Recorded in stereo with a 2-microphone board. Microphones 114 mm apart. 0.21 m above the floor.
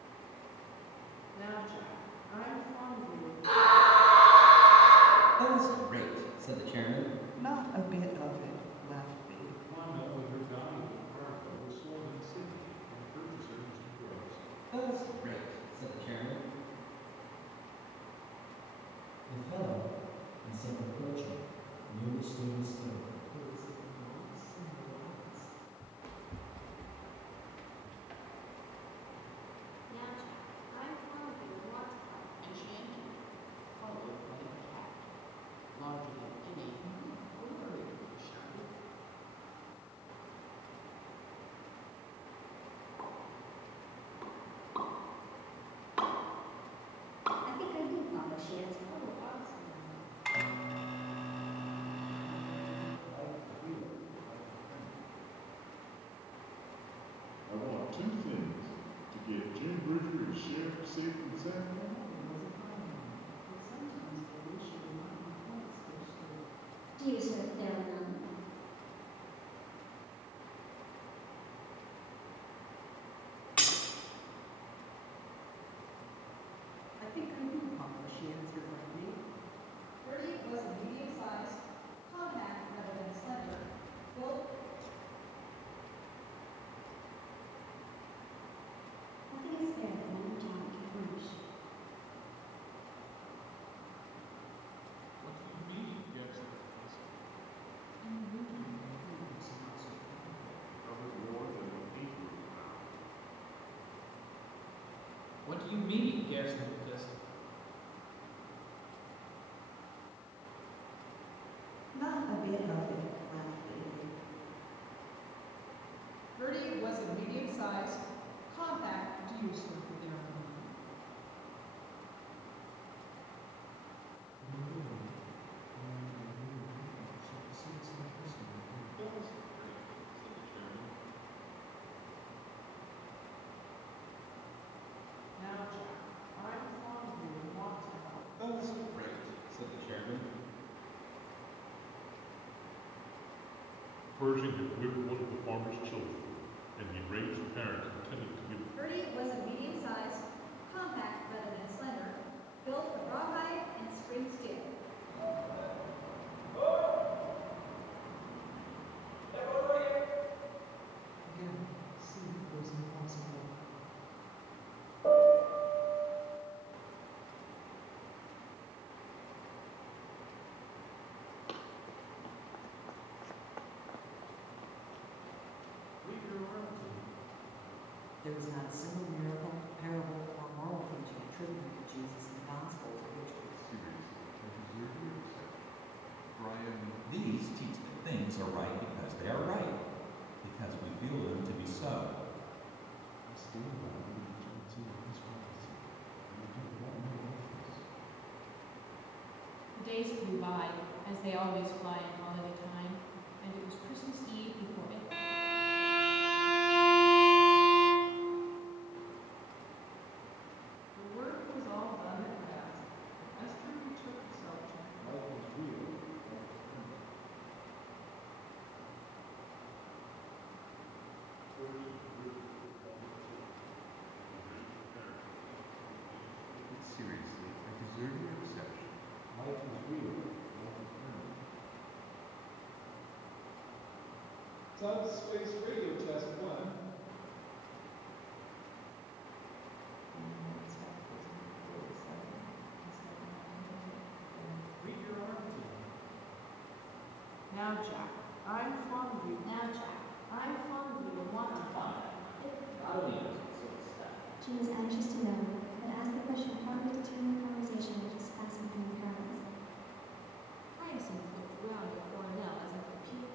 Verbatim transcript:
Now, Jack, I'm fondly. That was great, said the chairman. Not a bit of it, laughed Big. Find out whether valuable cargo was sold in Sydney by purchaser Mister Gross. That was great, said the chairman. The fellow, instead of approaching, merely stood still. Now, Jack, I'm hungry and want to help. And she entered, followed by a cat, larger than any. Good morning, he shouted. I think I do, Papa. She answered. Oh, awesome. I want two things. To get Jim Bridger his share safe and sound. But sometimes I wish you were not in quite so sure. Dear Sir Theranon. I think I do, Papa, she answered lightly. Bertie was a medium-sized, compact rather than slender, full. Nothing is spared that Madame John can furnish. What do you mean? Yes, Professor. In winter, the food is not so plentiful. Covered more than an acre of ground. What do you mean? Gasped the Professor. Not a bit of it, laughed the idiot. Bertie was a medium-sized, compact. Dear Sir Theranon. That was great, said the chairman. Now, Jack, I'm hungry and want to help. That was great, said the chairman. Pershing had whipped one of the farmer's children, and the enraged parent intended to give. Bertie was a medium-sized, compact rather than slender, built of rawhide and spring steel. Again, sleep was impossible. Leave your room to me. There was not a single miracle, parable, or moral teaching attributed to Jesus in the Gospels of which to. Seriously, I deserve your exception. For I am. These teach that things are right because they are right, because we feel them to be so. I stand by everything John said in his prophecy, and I don't want no office. The days flew by, as they always fly in holiday time, and it was Christmas Eve before it. The work was all done at last, and Esther betook herself to. Life is real, like eternity. Pershing had whipped one of the farmer's children, and the enraged parent intended to give him a school. But seriously, I deserve your exception. Life is real, like eternity. Subspace radio test one. Spectacles and forty-seven. Instead of having to take again. Leave your arm to me. Now, Jack, I'm fondly. Now, Jack, I'm fondly and want to help. I don't need that sort of stuff. She was anxious to know, but asked the question partly to turn the conversation into spasms in the kernels. Hyacinth looked round at Coronel as if appealed.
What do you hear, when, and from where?
1.4 s a woman speaking: 30° left (ahead or behind), 2 m
3.4 s a scream: 65° left (ahead or behind), 3 m
5.4 s a man speaking: 25° right (ahead or behind), 1.6 m
7.4 s a woman speaking: 15° right (ahead or behind), 1.0 m
9.7 s a man speaking: 40° right (ahead or behind), 1.8 m
14.7 s a man speaking: 20° right (ahead or behind), 1.7 m
19.3 s a man speaking: 65° left (ahead or behind), 3.5 m
23.3 s a woman speaking: 55° left (ahead or behind), 2.5 m
25.8 s running footsteps: 25° left (ahead or behind), 0.9 m; by 29.4 s 10° right (ahead or behind), 2.5 m
29.9 s a woman speaking: 55° left (ahead or behind), 2.5 m
32.4 s a woman speaking: 45° left (ahead or behind), 1.6 m
36.8 s a woman speaking: 40° left (ahead or behind), 2.5 m
43.0 s a pop: 10° right (ahead or behind), 1.9 m
47.5 s a woman speaking: 5° right (ahead or behind), 4 m
48.9 s a woman speaking: 25° right (ahead or behind), 1.3 m
50.2 s a microwave: centre (ahead or behind), 0.8 m
53.1 s a man speaking: 20° right (ahead or behind), 3.5 m
57.5 s a man speaking: 60° right (ahead or behind), 2.5 m
61.7 s a woman speaking: 15° left (ahead or behind), 2 m
67.0 s a woman speaking: 35° left (ahead or behind), 4 m
73.6 s breaking glass: 15° left (ahead or behind), 1.8 m
77.0 s a woman speaking: 20° left (ahead or behind), 1.4 m
80.0 s a woman speaking: 35° left (ahead or behind), 1.9 m
83.4 s keys jangling: 55° left (ahead or behind), 1.2 m
89.3 s a woman speaking: 40° right (ahead or behind), 1.9 m
95.2 s a man speaking: 40° right (ahead or behind), 1.3 m
98.0 s a woman speaking: 55° left (ahead or behind), 1.8 m
100.7 s a man speaking: 30° left (ahead or behind), 1.5 m
105.5 s a man speaking: 45° left (ahead or behind), 1.9 m
111.9 s a woman speaking: 25° left (ahead or behind), 2.5 m
116.4 s a woman speaking: 40° left (ahead or behind), 2.5 m
119.2 s a woman speaking: 50° right (ahead or behind), 1.7 m
124.4 s a man speaking: 35° right (ahead or behind), 2.5 m
129.0 s a man speaking: 50° right (ahead or behind), 2 m
135.4 s a woman speaking: 30° left (ahead or behind), 1.8 m
138.4 s a man speaking: 25° right (ahead or behind), 1.9 m
144.2 s a man speaking: 15° left (ahead or behind), 1.3 m
148.8 s a woman speaking: 15° left (ahead or behind), 2.5 m
155.1 s a shout: 55° left (ahead or behind), 2.5 m
161.2 s a woman speaking: 10° left (ahead or behind), 2.5 m
165.0 s a piano: 45° left (ahead or behind), 4 m
171.5 s running footsteps: 70° left (ahead or behind), 1.1 m; by 175.7 s 65° right (ahead or behind), 1.5 m
176.0 s a man speaking: 20° left (ahead or behind), 2 m
178.2 s a woman speaking: 15° left (ahead or behind), 1.5 m
183.4 s a man speaking: 20° left (ahead or behind), 1.0 m
187.1 s a man speaking: 30° right (ahead or behind), 1.3 m
193.3 s a man speaking: 45° left (ahead or behind), 2 m
199.8 s a woman speaking: 15° left (ahead or behind), 1.1 m
205.1 s a violin: 5° right (ahead or behind), 0.6 m
211.0 s a woman speaking: 30° left (ahead or behind), 2 m
215.0 s a man speaking: 55° left (ahead or behind), 2.5 m
221.6 s a man speaking: 5° right (ahead or behind), 3.5 m
226.7 s a man speaking: 20° right (ahead or behind), 1.1 m
229.3 s a man speaking: 5° right (ahead or behind), 1.5 m
234.8 s a woman speaking: 40° left (ahead or behind), 4 m
240.1 s a woman speaking: 30° left (ahead or behind), 1.1 m
244.8 s a man speaking: 20° left (ahead or behind), 2.5 m
247.5 s a woman speaking: 20° left (ahead or behind), 1.7 m
249.4 s a woman speaking: 45° left (ahead or behind), 1.9 m
251.5 s a man speaking: 30° left (ahead or behind), 4 m
254.4 s a woman speaking: 35° right (ahead or behind), 1.9 m
260.8 s a woman speaking: 35° right (ahead or behind), 1.5 m